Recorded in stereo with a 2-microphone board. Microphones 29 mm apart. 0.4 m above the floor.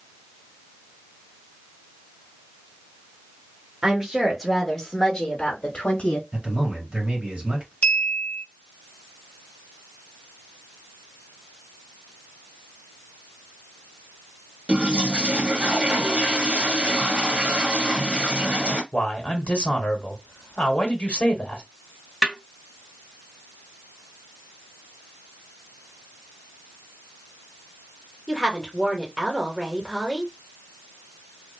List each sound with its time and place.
3.8 s a woman speaking: 25° right (ahead or behind), 1.1 m; by 6.2 s 50° left (ahead or behind), 1.6 m
6.3 s a man speaking: 35° right (ahead or behind), 2.5 m
7.8 s a clink: 40° left (ahead or behind), 1.1 m
14.7 s a toilet flushing: 45° right (ahead or behind), 0.8 m
18.9 s a man speaking: 50° left (ahead or behind), 1.2 m
22.2 s a snare drum: 5° right (ahead or behind), 1.4 m
28.3 s a woman speaking: 5° right (ahead or behind), 1.3 m